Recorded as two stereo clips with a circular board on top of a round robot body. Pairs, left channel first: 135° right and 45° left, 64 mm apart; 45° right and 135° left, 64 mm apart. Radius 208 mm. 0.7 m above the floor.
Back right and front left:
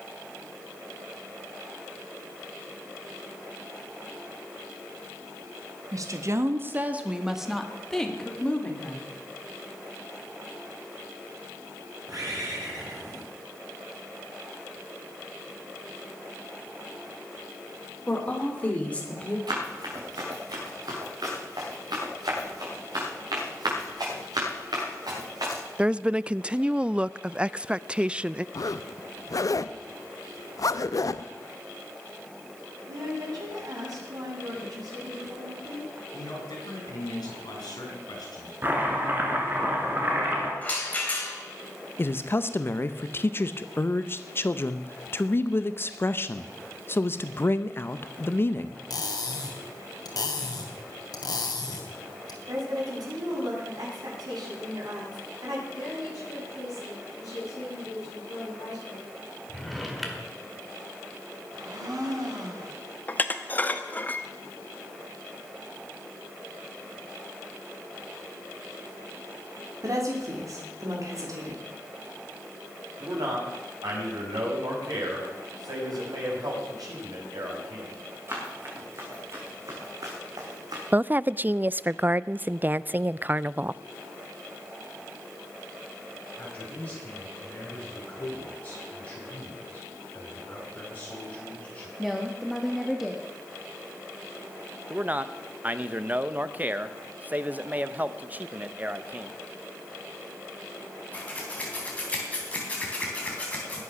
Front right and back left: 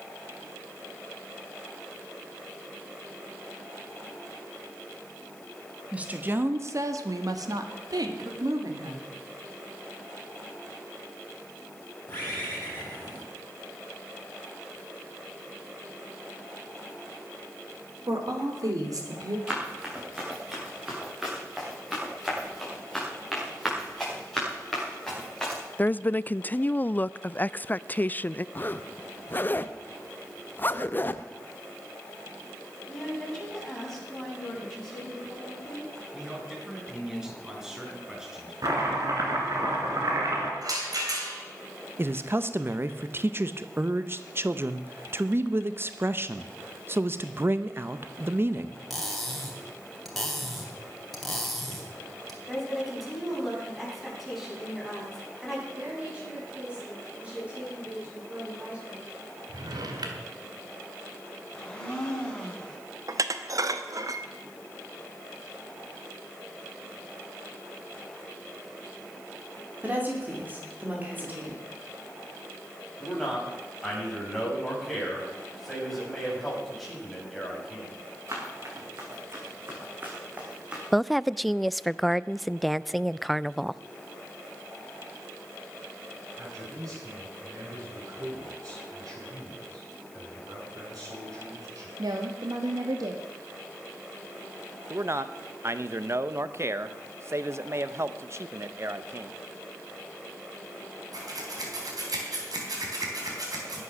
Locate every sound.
5.9 s a woman speaking: 65° left, 1.6 m; by 9.1 s 155° left, 3 m
12.1 s a bird: 10° left, 4 m
18.1 s a woman speaking: 155° left, 3.5 m
19.5 s running footsteps: 55° left, 5 m; by 25.6 s 35° left, 7.5 m
25.8 s a woman speaking: 15° right, 0.5 m
28.6 s a zipper: 105° right, 0.6 m
32.9 s a woman speaking: 35° left, 8.5 m
36.1 s a man speaking: 145° right, 6 m
38.6 s chopping: 105° left, 3 m
40.6 s a rattle: 160° left, 4 m
42.0 s a man speaking: straight behind, 0.9 m
48.9 s cutlery clinking: 130° right, 2 m
52.5 s a woman speaking: 45° left, 7 m
55.7 s a woman speaking: 160° right, 9.5 m
59.5 s a drawer: 135° left, 1.8 m
61.5 s a blender: 30° left, 3.5 m
63.1 s dishes clattering: 160° left, 1.0 m
69.8 s a woman speaking: 75° left, 3 m
73.0 s a man speaking: 45° left, 7 m
78.3 s running footsteps: 95° left, 5 m; by 80.8 s 55° left, 3 m
80.9 s a woman speaking: 45° left, 0.5 m
86.4 s a man speaking: 160° left, 10 m
92.0 s a woman speaking: 135° left, 1.4 m
94.9 s a man speaking: 105° left, 1.0 m
101.1 s scissors: 155° left, 3.5 m